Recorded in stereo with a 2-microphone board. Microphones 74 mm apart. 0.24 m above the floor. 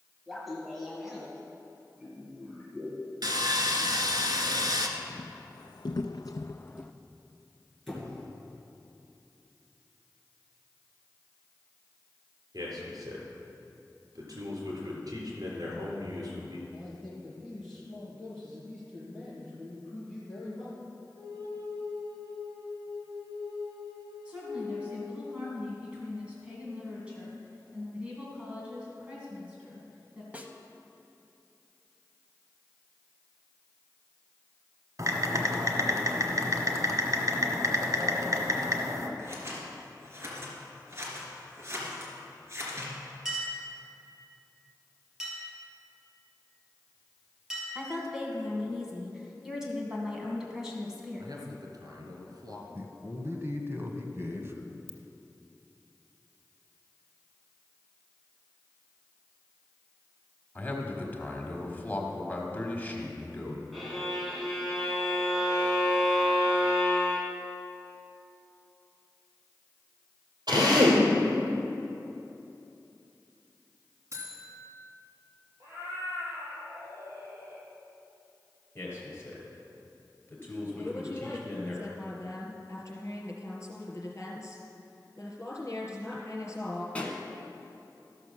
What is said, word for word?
Rocky Radio Road. Yes, he said. The tools which would teach men their own use would be... I think a few small doses of Eastern manners would improve you very much. Certainly there's a little harmony between this pagan literature and the medieval colleges at Christminster that... I felt vaguely uneasy, irritated by my own depression of spirit. After the time of the flock, the only detail he gave. I haven't at the time of a flock of about thirty sheep and goats. Yes, he said. The tools which would teach men their... said one of them, after hearing the counsel for the defense. Then Flautonier does not hang us all.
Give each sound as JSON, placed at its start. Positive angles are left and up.
{"t": 0.3, "sound": "laughter", "side_deg": 0, "distance_m": 1.5}
{"t": 3.2, "sound": "sawing", "side_deg": -65, "distance_m": 1.1}
{"t": 5.0, "sound": "footsteps", "side_deg": 55, "distance_m": 1.1}
{"t": 7.9, "sound": "a squeak", "side_deg": 5, "distance_m": 2.5}
{"t": 12.5, "sound": "a man speaking", "side_deg": -55, "distance_m": 3.5}
{"t": 16.7, "sound": "a man speaking", "side_deg": 0, "distance_m": 4.0}
{"t": 21.1, "sound": "a flute", "side_deg": -70, "distance_m": 2.0}
{"t": 24.2, "sound": "a woman speaking", "side_deg": -15, "distance_m": 2.5}
{"t": 30.3, "sound": "a snare drum", "side_deg": -20, "distance_m": 0.9}
{"t": 35.0, "sound": "typing on a keyboard", "side_deg": -50, "distance_m": 1.3}
{"t": 39.2, "sound": "scissors", "side_deg": -35, "distance_m": 2.5}
{"t": 43.2, "sound": "a clink", "side_deg": -5, "distance_m": 4.5}
{"t": 47.8, "sound": "a woman speaking", "side_deg": -5, "distance_m": 2.0}
{"t": 51.2, "sound": "a man speaking", "side_deg": -65, "distance_m": 2.5}
{"t": 52.8, "sound": "a man speaking", "side_deg": -35, "distance_m": 1.4}
{"t": 54.9, "sound": "a ringtone", "side_deg": 10, "distance_m": 1.2}
{"t": 60.5, "sound": "a man speaking", "side_deg": 25, "distance_m": 1.5}
{"t": 63.7, "sound": "a violin", "side_deg": 0, "distance_m": 2.0}
{"t": 70.5, "sound": "a drill", "side_deg": -65, "distance_m": 3.0}
{"t": 74.1, "sound": "a buzzer", "side_deg": -40, "distance_m": 2.5}
{"t": 75.6, "sound": "a cat meowing", "side_deg": -35, "distance_m": 3.0}
{"t": 78.8, "sound": "a man speaking", "side_deg": 30, "distance_m": 3.5}
{"t": 80.8, "sound": "a woman speaking", "side_deg": 40, "distance_m": 4.0}
{"t": 87.0, "sound": "a pop", "side_deg": 20, "distance_m": 1.3}